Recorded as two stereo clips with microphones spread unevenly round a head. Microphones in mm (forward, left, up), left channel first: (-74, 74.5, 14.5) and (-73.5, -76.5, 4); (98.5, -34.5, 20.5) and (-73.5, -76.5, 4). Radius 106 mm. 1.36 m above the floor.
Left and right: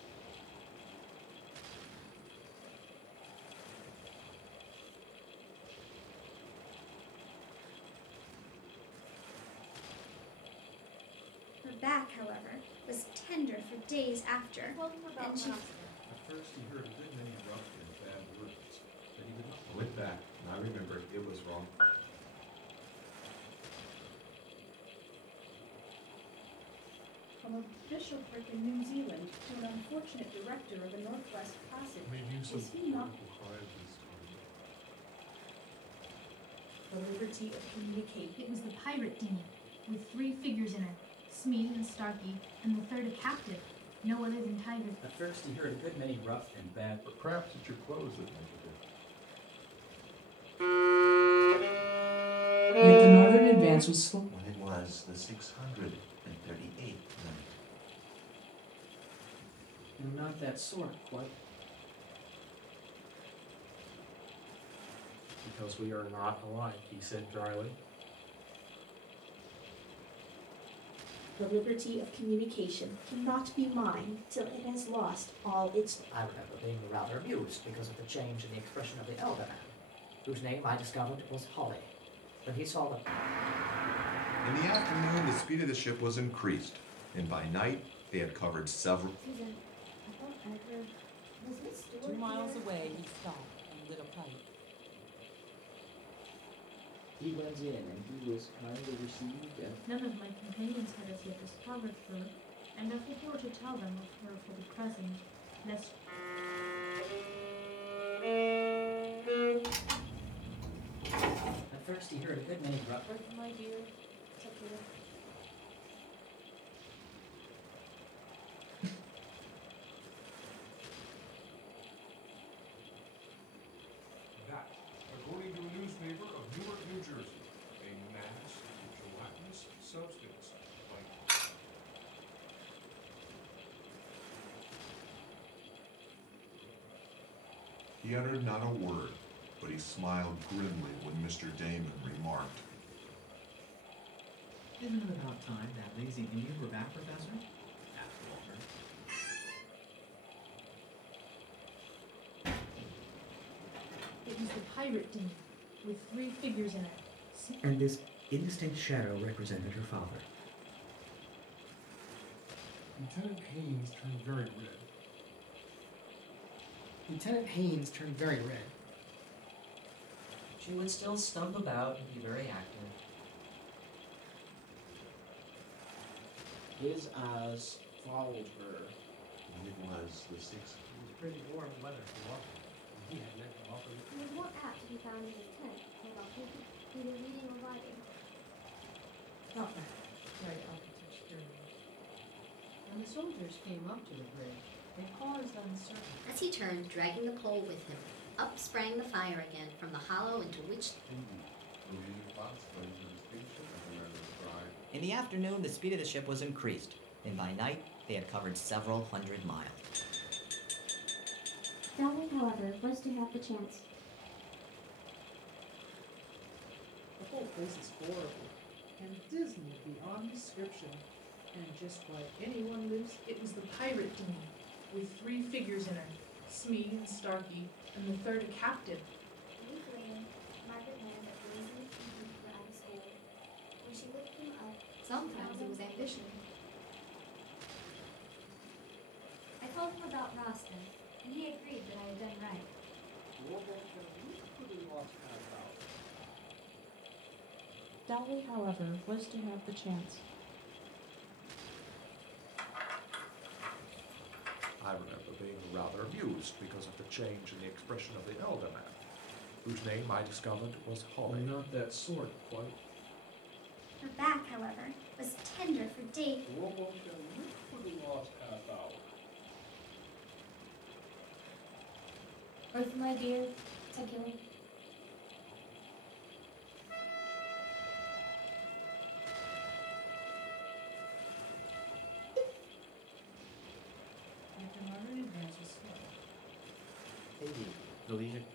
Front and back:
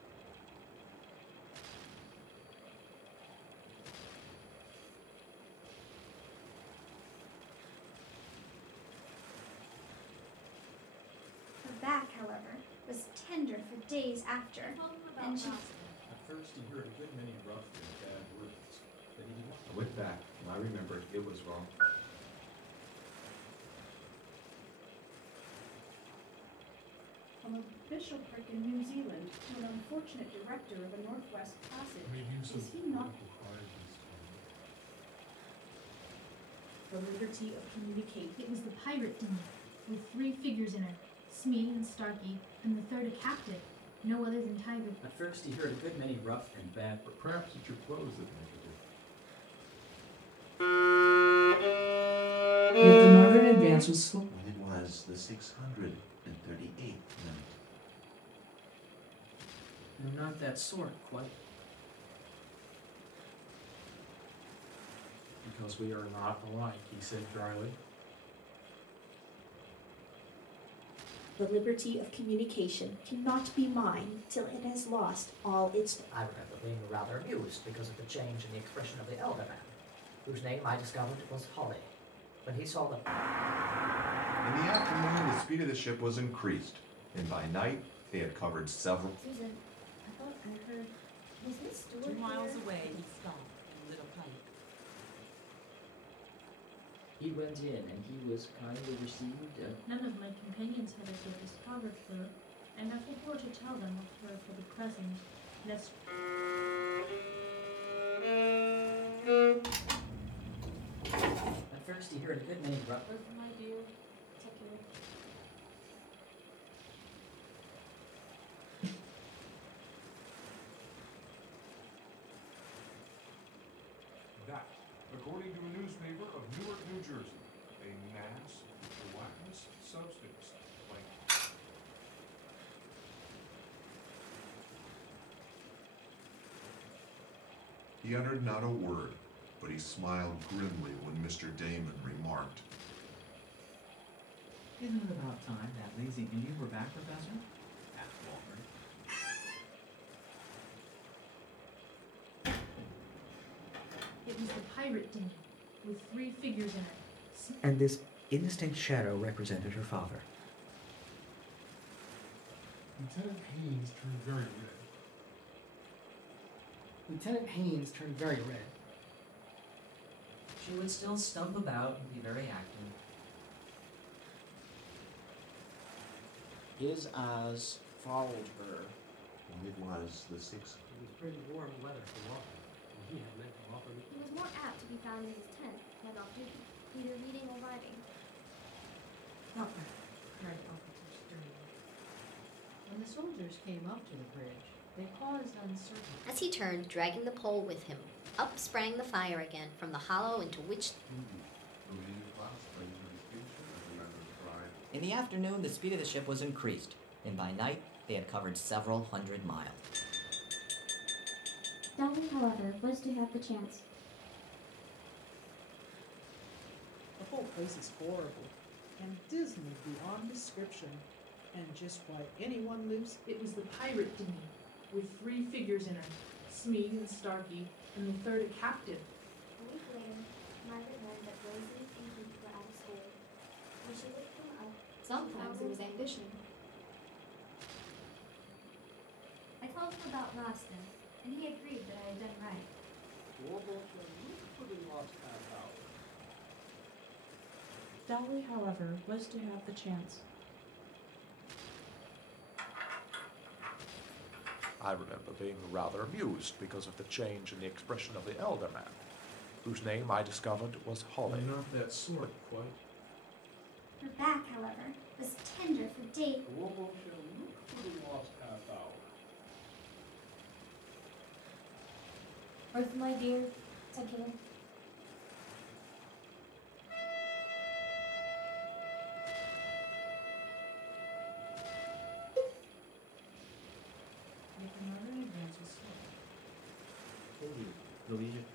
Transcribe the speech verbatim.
Her back, however, was tender for days after, and she... At first he heard a good many rough and bad words, but he didn't... I went back, and I remembered it was wrong. From a bishopric in New Zealand to an unfortunate director of a Northwest Passage. Is he not the liberty of communication? It was the pirate dinghy, with three figures in it, Smee and Starkey, and the third a captive, no other than Tiger. At first he heard a good many rough and bad, but perhaps it's your clothes that make it. Yet the northern advance was slow. When it was the six hundred thirty-eighth night. No, not that sort, quite. Because we are not alike, he said dryly. The liberty of communication cannot be mine till it has lost all its... I remember being rather amused because of the change in the expression of the elder man, whose name I discovered was Holly. When he saw the... In the afternoon, the speed of the ship was increased, and by night, they had covered several... Susan, I thought I heard... Was Miss Stewart Two miles here? Away, he stopped and lit a pipe. He went in, and he was kindly received. Uh... None of my companions had as yet discovered her, and I forbore to tell them of her for the present, lest... At first, he heard a good many Rutland, my dear. That, according to a newspaper of Newark, New Jersey, a mass gelatinous substance like he uttered not a word, but he smiled grimly when Mister Damon remarked, "Isn't it about time that lazy Indian were back, Professor?" asked Walter. It was the pirate dinghy, with three figures in it. And this indistinct shadow represented her father. Lieutenant Haynes turned very red. Lieutenant Haynes turned very red. She would still stump about and be very active. His eyes followed her. And it was the sixth. It was pretty warm weather for walking, and he had meant to offer the... He was more apt to be found in his tent, head off, either reading or writing. Often, right off the stern. When the soldiers came up to the bridge, they paused uncertain. As he turned, dragging the pole with him, up sprang the fire again from the hollow into which... In the afternoon, the speed of the ship was increased, and by night, they had covered several hundred miles. Darwin, however, was to have the chance. The whole place is horrible, and dismal beyond description, and just why anyone lives... It was the pirate dinghy, with three figures in it, Smee and Starkey, and the third a captive. A week later, Margaret learned that Rosie and Phoebe were out of school, and she looked them up. Sometimes it was ambition. I told him about Roston, and he agreed that I had done right. Dolly, however, was to have the chance. I remember being rather amused because of the change in the expression of the elder man, whose name I discovered was Holly. Not that sort, quite. Her back, however, was tender for days. What was your look for the last half hour? Earth, my dear, Tequila. Indeed, the leisure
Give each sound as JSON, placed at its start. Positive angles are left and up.
{"t": 11.6, "sound": "a woman speaking", "azimuth_deg": 110, "distance_m": 0.7}
{"t": 14.6, "sound": "a woman speaking", "azimuth_deg": -170, "distance_m": 1.5}
{"t": 16.1, "sound": "a man speaking", "azimuth_deg": 90, "distance_m": 0.6}
{"t": 19.7, "sound": "a man speaking", "azimuth_deg": 110, "distance_m": 1.2}
{"t": 21.8, "sound": "a piano", "azimuth_deg": 145, "distance_m": 0.5}
{"t": 27.4, "sound": "a woman speaking", "azimuth_deg": 100, "distance_m": 0.8}
{"t": 32.0, "sound": "a man speaking", "azimuth_deg": 180, "distance_m": 1.6}
{"t": 36.9, "sound": "a woman speaking", "azimuth_deg": 135, "distance_m": 1.4}
{"t": 38.4, "sound": "a woman speaking", "azimuth_deg": -175, "distance_m": 1.9}
{"t": 45.0, "sound": "a man speaking", "azimuth_deg": 55, "distance_m": 0.7}
{"t": 47.0, "sound": "a man speaking", "azimuth_deg": -175, "distance_m": 1.7}
{"t": 50.6, "sound": "a violin", "azimuth_deg": -30, "distance_m": 0.6}
{"t": 52.8, "sound": "a woman speaking", "azimuth_deg": 150, "distance_m": 0.9}
{"t": 54.3, "sound": "a man speaking", "azimuth_deg": -160, "distance_m": 1.4}
{"t": 60.0, "sound": "a man speaking", "azimuth_deg": 30, "distance_m": 0.8}
{"t": 65.4, "sound": "a man speaking", "azimuth_deg": -170, "distance_m": 1.3}
{"t": 71.4, "sound": "a woman speaking", "azimuth_deg": -35, "distance_m": 0.6}
{"t": 76.1, "sound": "a man speaking", "azimuth_deg": 120, "distance_m": 1.4}
{"t": 83.1, "sound": "a doorbell", "azimuth_deg": -90, "distance_m": 0.5}
{"t": 84.4, "sound": "a man speaking", "azimuth_deg": 100, "distance_m": 0.7}
{"t": 89.2, "sound": "a woman speaking", "azimuth_deg": -20, "distance_m": 0.8}
{"t": 92.0, "sound": "a woman speaking", "azimuth_deg": -150, "distance_m": 0.6}
{"t": 97.2, "sound": "a man speaking", "azimuth_deg": 10, "distance_m": 0.7}
{"t": 99.9, "sound": "a woman speaking", "azimuth_deg": -170, "distance_m": 1.8}
{"t": 106.1, "sound": "a violin", "azimuth_deg": -10, "distance_m": 0.9}
{"t": 109.6, "sound": "tearing paper", "azimuth_deg": -115, "distance_m": 1.3}
{"t": 111.7, "sound": "a man speaking", "azimuth_deg": 90, "distance_m": 0.8}
{"t": 113.1, "sound": "a woman speaking", "azimuth_deg": -175, "distance_m": 1.6}
{"t": 118.8, "sound": "a snare drum", "azimuth_deg": -110, "distance_m": 0.5}
{"t": 124.3, "sound": "a man speaking", "azimuth_deg": 105, "distance_m": 1.3}
{"t": 131.3, "sound": "a camera shutter", "azimuth_deg": -170, "distance_m": 1.6}
{"t": 138.0, "sound": "a man speaking", "azimuth_deg": -135, "distance_m": 0.9}
{"t": 144.8, "sound": "a man speaking", "azimuth_deg": 95, "distance_m": 1.2}
{"t": 149.1, "sound": "a squeak", "azimuth_deg": -115, "distance_m": 1.4}
{"t": 152.4, "sound": "a sliding door", "azimuth_deg": 0, "distance_m": 0.9}
{"t": 154.3, "sound": "a woman speaking", "azimuth_deg": -150, "distance_m": 1.3}
{"t": 157.6, "sound": "a man speaking", "azimuth_deg": -75, "distance_m": 0.7}
{"t": 163.0, "sound": "a man speaking", "azimuth_deg": -170, "distance_m": 1.8}
{"t": 167.1, "sound": "a man speaking", "azimuth_deg": 100, "distance_m": 0.6}
{"t": 170.6, "sound": "a man speaking", "azimuth_deg": 135, "distance_m": 1.4}
{"t": 176.8, "sound": "a man speaking", "azimuth_deg": -50, "distance_m": 0.6}
{"t": 179.5, "sound": "a man speaking", "azimuth_deg": -70, "distance_m": 0.6}
{"t": 180.9, "sound": "a man speaking", "azimuth_deg": 180, "distance_m": 1.8}
{"t": 184.1, "sound": "a woman speaking", "azimuth_deg": 25, "distance_m": 0.6}
{"t": 189.5, "sound": "a woman speaking", "azimuth_deg": 145, "distance_m": 1.0}
{"t": 192.9, "sound": "a woman speaking", "azimuth_deg": 140, "distance_m": 1.1}
{"t": 196.3, "sound": "a woman speaking", "azimuth_deg": -75, "distance_m": 0.8}
{"t": 201.1, "sound": "a man speaking", "azimuth_deg": 140, "distance_m": 1.5}
{"t": 204.9, "sound": "a man speaking", "azimuth_deg": -120, "distance_m": 0.5}
{"t": 209.9, "sound": "tapping", "azimuth_deg": 65, "distance_m": 0.8}
{"t": 212.0, "sound": "a woman speaking", "azimuth_deg": 55, "distance_m": 0.5}
{"t": 217.2, "sound": "a woman speaking", "azimuth_deg": -35, "distance_m": 0.6}
{"t": 223.3, "sound": "a woman speaking", "azimuth_deg": 115, "distance_m": 1.1}
{"t": 229.6, "sound": "a woman speaking", "azimuth_deg": 110, "distance_m": 1.2}
{"t": 235.0, "sound": "a woman speaking", "azimuth_deg": -110, "distance_m": 1.1}
{"t": 239.6, "sound": "a woman speaking", "azimuth_deg": 115, "distance_m": 1.7}
{"t": 243.4, "sound": "a man speaking", "azimuth_deg": -105, "distance_m": 1.1}
{"t": 248.1, "sound": "a woman speaking", "azimuth_deg": -150, "distance_m": 0.6}
{"t": 252.6, "sound": "keys jangling", "azimuth_deg": 180, "distance_m": 1.3}
{"t": 254.8, "sound": "a man speaking", "azimuth_deg": -80, "distance_m": 0.5}
{"t": 261.3, "sound": "a man speaking", "azimuth_deg": 30, "distance_m": 0.9}
{"t": 264.0, "sound": "a woman speaking", "azimuth_deg": -175, "distance_m": 1.8}
{"t": 266.5, "sound": "a man speaking", "azimuth_deg": 130, "distance_m": 1.2}
{"t": 272.7, "sound": "a woman speaking", "azimuth_deg": 115, "distance_m": 1.6}
{"t": 276.9, "sound": "a trumpet", "azimuth_deg": 60, "distance_m": 0.6}
{"t": 282.4, "sound": "a cowbell", "azimuth_deg": -80, "distance_m": 1.2}
{"t": 284.6, "sound": "a woman speaking", "azimuth_deg": 115, "distance_m": 1.6}
{"t": 287.4, "sound": "a man speaking", "azimuth_deg": 180, "distance_m": 0.8}